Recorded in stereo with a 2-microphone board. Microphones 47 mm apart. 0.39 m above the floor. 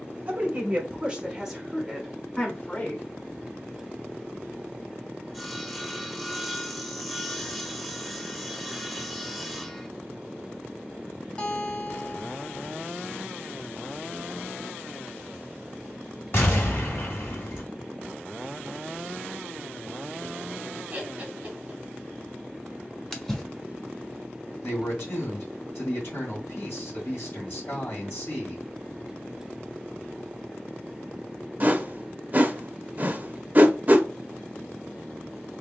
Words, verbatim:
Somebody gave me a push that has hurt it. I'm afraid. They were attuned to the eternal peace of eastern sky and sea.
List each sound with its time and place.
0.3 s a woman speaking: 35° right (ahead or behind), 1.7 m; by 3.1 s 25° left (ahead or behind), 1.5 m
5.3 s sawing: 5° left (ahead or behind), 0.7 m
11.4 s a guitar: 30° left (ahead or behind), 1.4 m
16.3 s an explosion: 55° left (ahead or behind), 1.6 m
20.9 s laughter: 30° right (ahead or behind), 1.9 m
23.1 s a splash: 5° left (ahead or behind), 0.9 m
24.6 s a man speaking: 60° left (ahead or behind), 1.5 m
31.6 s a whoosh: 35° right (ahead or behind), 0.7 m